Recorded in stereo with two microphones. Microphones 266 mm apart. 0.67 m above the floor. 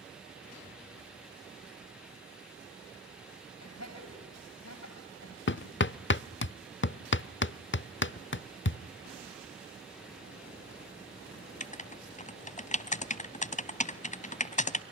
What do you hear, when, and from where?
3.6 s laughter: 70° left (ahead or behind), 6.5 m
5.5 s hammering: 45° left (ahead or behind), 0.5 m
11.6 s writing: 25° left (ahead or behind), 0.9 m